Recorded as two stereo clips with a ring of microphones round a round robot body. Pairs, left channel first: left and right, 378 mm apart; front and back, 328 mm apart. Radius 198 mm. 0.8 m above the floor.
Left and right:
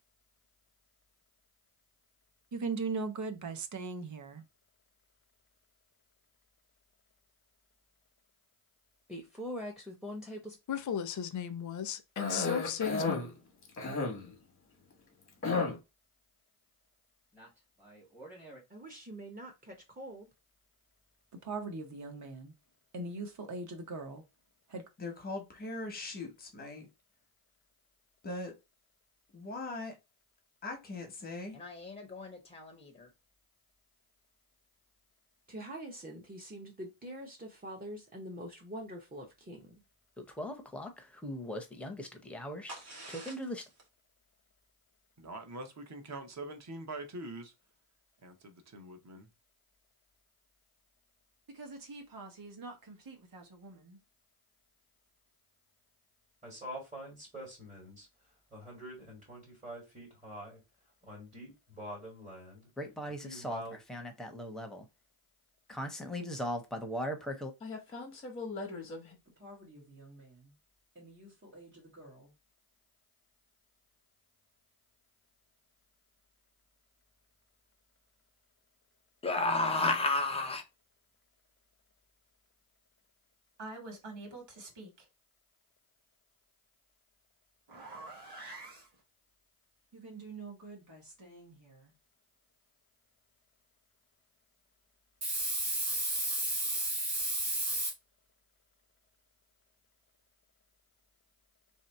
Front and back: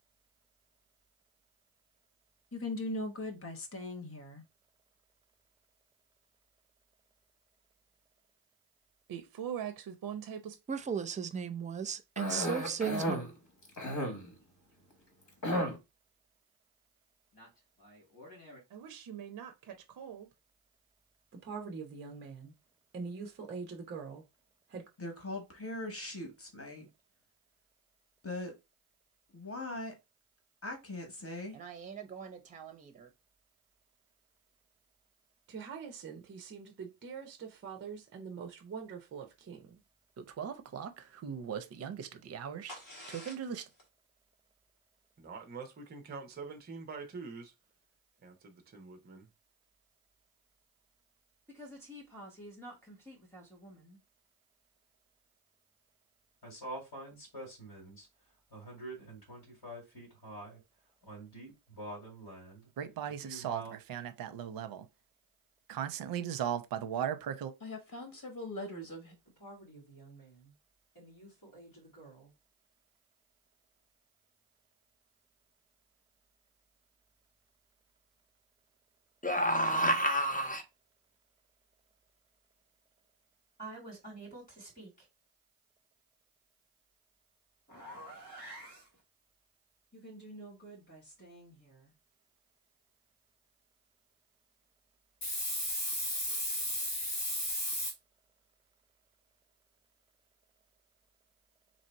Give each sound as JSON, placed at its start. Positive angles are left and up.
{"t": 2.5, "sound": "a woman speaking", "azimuth_deg": -50, "distance_m": 0.7}
{"t": 9.1, "sound": "a woman speaking", "azimuth_deg": 180, "distance_m": 0.6}
{"t": 10.7, "sound": "a woman speaking", "azimuth_deg": 115, "distance_m": 0.6}
{"t": 12.2, "sound": "a cough", "azimuth_deg": 20, "distance_m": 1.2}
{"t": 17.3, "sound": "a man speaking", "azimuth_deg": -5, "distance_m": 1.9}
{"t": 18.7, "sound": "a woman speaking", "azimuth_deg": -155, "distance_m": 0.7}
{"t": 21.3, "sound": "a woman speaking", "azimuth_deg": -125, "distance_m": 0.7}
{"t": 25.0, "sound": "a woman speaking", "azimuth_deg": 30, "distance_m": 1.3}
{"t": 31.5, "sound": "a woman speaking", "azimuth_deg": 145, "distance_m": 0.8}
{"t": 35.5, "sound": "a woman speaking", "azimuth_deg": -145, "distance_m": 0.7}
{"t": 40.2, "sound": "a man speaking", "azimuth_deg": 175, "distance_m": 0.7}
{"t": 42.7, "sound": "a crack", "azimuth_deg": -35, "distance_m": 1.3}
{"t": 45.2, "sound": "a man speaking", "azimuth_deg": -125, "distance_m": 0.9}
{"t": 51.5, "sound": "a woman speaking", "azimuth_deg": -80, "distance_m": 1.4}
{"t": 56.4, "sound": "a man speaking", "azimuth_deg": -15, "distance_m": 2.0}
{"t": 62.8, "sound": "a man speaking", "azimuth_deg": 180, "distance_m": 0.7}
{"t": 67.6, "sound": "a woman speaking", "azimuth_deg": 15, "distance_m": 1.2}
{"t": 69.2, "sound": "a woman speaking", "azimuth_deg": -30, "distance_m": 1.8}
{"t": 79.2, "sound": "a scream", "azimuth_deg": 35, "distance_m": 0.8}
{"t": 83.6, "sound": "a woman speaking", "azimuth_deg": -70, "distance_m": 2.0}
{"t": 87.7, "sound": "a zipper", "azimuth_deg": -60, "distance_m": 1.9}
{"t": 89.9, "sound": "a woman speaking", "azimuth_deg": -55, "distance_m": 1.7}
{"t": 95.2, "sound": "a hiss", "azimuth_deg": -40, "distance_m": 2.0}